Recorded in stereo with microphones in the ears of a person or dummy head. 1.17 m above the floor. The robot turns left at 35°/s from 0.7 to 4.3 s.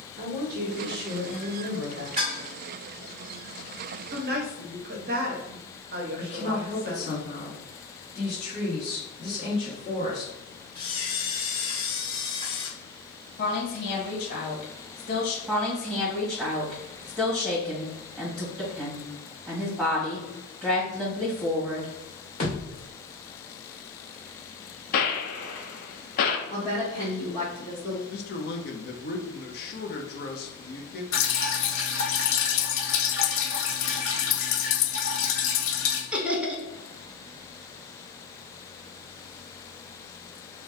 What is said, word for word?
I want you to be sure and remember that. How nice that you put that in. Oh, I cannot help it somehow. These trees, this ancient forest. Fanning's hand reached out, still Fanning's hand reached out, still shaken, and took the pen, and his body dragged limply forward. I'll bet a penny you liked it as little. Mister Lincoln had written a short address for the occasion.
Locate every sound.
0.2 s a woman speaking: 65° right, 1.3 m; by 2.1 s 115° right, 1.3 m
2.2 s dishes clattering: 40° right (ahead or behind), 1.4 m; by 2.4 s 30° right (ahead or behind), 1.4 m
4.1 s a woman speaking: 45° right (ahead or behind), 0.7 m
6.2 s a woman speaking: 35° left (ahead or behind), 1.4 m
10.8 s a camera shutter: 30° left (ahead or behind), 1.3 m
13.4 s a woman speaking: 55° left (ahead or behind), 1.2 m
15.5 s a woman speaking: centre (ahead or behind), 1.6 m
22.4 s a thud: 35° left (ahead or behind), 1.6 m
24.9 s a gunshot: 55° left (ahead or behind), 0.5 m
26.5 s a woman speaking: 20° left (ahead or behind), 1.1 m
28.1 s a man speaking: 55° left (ahead or behind), 0.6 m
31.1 s dripping: 75° left (ahead or behind), 1.1 m
36.1 s laughter: centre (ahead or behind), 0.6 m